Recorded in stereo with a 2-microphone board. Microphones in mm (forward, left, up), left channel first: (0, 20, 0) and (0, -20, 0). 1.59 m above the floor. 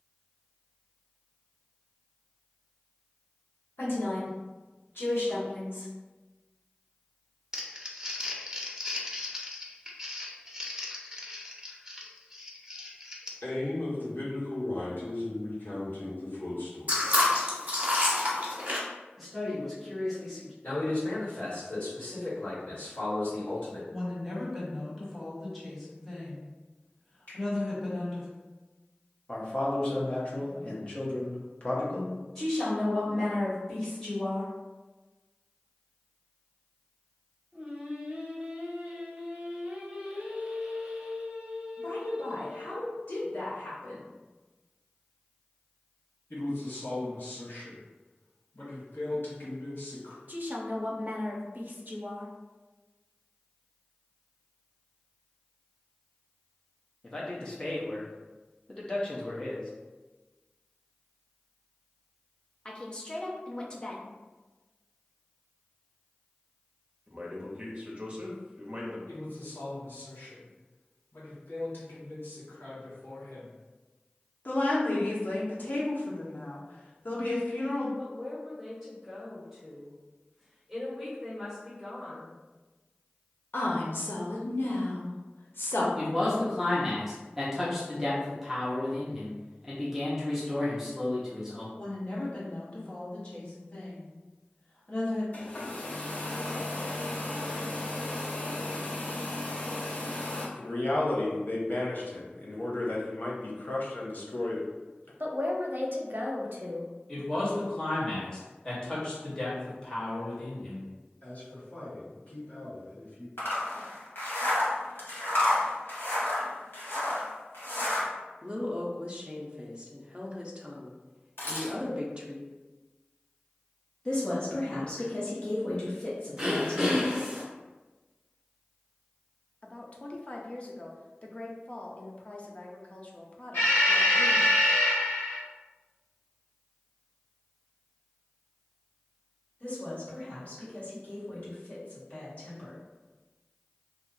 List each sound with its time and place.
3.8 s a woman speaking: 75° left (ahead or behind), 1.5 m
7.5 s crumpling: 15° right (ahead or behind), 0.6 m
13.4 s a man speaking: 65° left (ahead or behind), 1.6 m
16.9 s chewing: 45° right (ahead or behind), 0.9 m
19.2 s a man speaking: centre (ahead or behind), 1.1 m
20.6 s a man speaking: 45° left (ahead or behind), 1.9 m
23.9 s a woman speaking: centre (ahead or behind), 1.5 m
27.3 s a finger snap: 40° left (ahead or behind), 1.7 m
29.3 s a man speaking: 30° left (ahead or behind), 0.9 m
32.4 s a woman speaking: 15° left (ahead or behind), 1.5 m
37.5 s singing: 35° right (ahead or behind), 0.9 m
41.8 s a woman speaking: 60° left (ahead or behind), 1.0 m
46.3 s a man speaking: 75° left (ahead or behind), 1.8 m
50.3 s a woman speaking: 55° right (ahead or behind), 0.6 m
57.0 s a man speaking: 20° left (ahead or behind), 0.7 m
62.6 s a woman speaking: 20° left (ahead or behind), 0.7 m
67.1 s a man speaking: 30° right (ahead or behind), 0.9 m
69.1 s a man speaking: 65° left (ahead or behind), 1.8 m
74.5 s a woman speaking: 45° left (ahead or behind), 0.9 m
78.0 s a woman speaking: 5° right (ahead or behind), 1.4 m
83.5 s a woman speaking: 60° left (ahead or behind), 0.8 m
86.0 s a man speaking: 10° right (ahead or behind), 0.7 m
91.8 s a woman speaking: 30° left (ahead or behind), 1.3 m
95.3 s a hair dryer: 35° left (ahead or behind), 0.7 m
100.6 s a man speaking: 50° left (ahead or behind), 0.8 m
105.2 s a woman speaking: 60° right (ahead or behind), 0.6 m
107.1 s a man speaking: 20° left (ahead or behind), 1.5 m
111.2 s a man speaking: 40° left (ahead or behind), 1.8 m
113.4 s a zipper: 70° left (ahead or behind), 1.3 m
118.4 s a woman speaking: 30° right (ahead or behind), 0.5 m
121.4 s a camera shutter: 80° left, 1.5 m
124.0 s a woman speaking: 25° left (ahead or behind), 0.7 m
126.4 s throat clearing: 25° right (ahead or behind), 0.8 m
129.6 s a woman speaking: 30° left (ahead or behind), 0.5 m
133.5 s an alarm: 60° left (ahead or behind), 1.7 m
139.6 s a woman speaking: 40° left (ahead or behind), 2.0 m